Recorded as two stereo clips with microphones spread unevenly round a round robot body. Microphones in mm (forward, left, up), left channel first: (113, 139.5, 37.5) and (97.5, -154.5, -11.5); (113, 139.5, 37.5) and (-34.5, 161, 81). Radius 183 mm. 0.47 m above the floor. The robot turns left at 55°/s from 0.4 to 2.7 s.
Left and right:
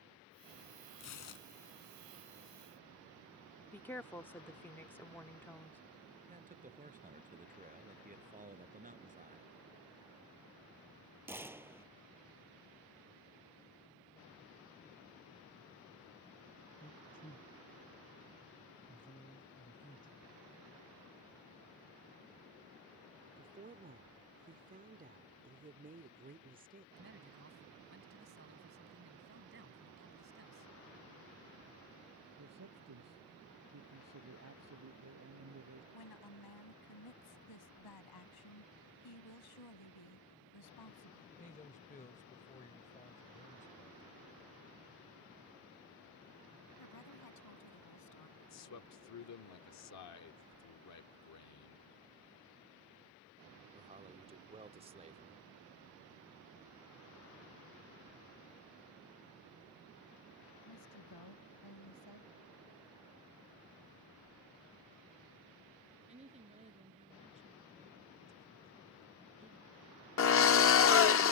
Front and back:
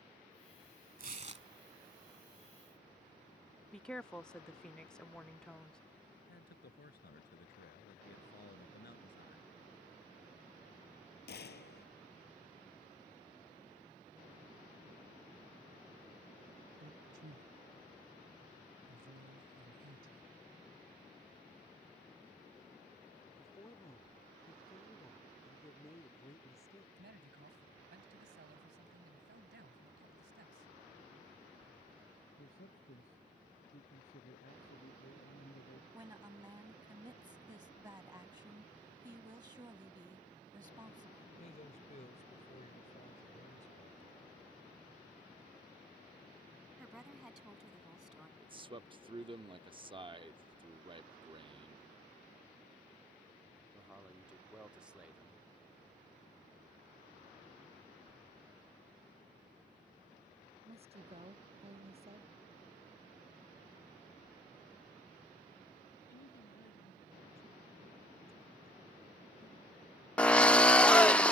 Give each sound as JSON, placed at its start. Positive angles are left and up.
{"t": 1.0, "sound": "tearing paper", "azimuth_deg": 145}
{"t": 3.7, "sound": "a woman speaking", "azimuth_deg": -10}
{"t": 6.3, "sound": "a man speaking", "azimuth_deg": -30}
{"t": 11.3, "sound": "a gunshot", "azimuth_deg": -10}
{"t": 16.8, "sound": "a man speaking", "azimuth_deg": 160}
{"t": 23.3, "sound": "a woman speaking", "azimuth_deg": -55}
{"t": 27.0, "sound": "a man speaking", "azimuth_deg": -150}
{"t": 32.4, "sound": "a man speaking", "azimuth_deg": -60}
{"t": 35.9, "sound": "a woman speaking", "azimuth_deg": 105}
{"t": 41.4, "sound": "a man speaking", "azimuth_deg": 20}
{"t": 46.8, "sound": "a woman speaking", "azimuth_deg": 85}
{"t": 48.4, "sound": "a man speaking", "azimuth_deg": 105}
{"t": 53.7, "sound": "a man speaking", "azimuth_deg": -80}
{"t": 60.6, "sound": "a woman speaking", "azimuth_deg": 125}
{"t": 66.1, "sound": "a woman speaking", "azimuth_deg": -25}
{"t": 70.2, "sound": "a drill", "azimuth_deg": 55}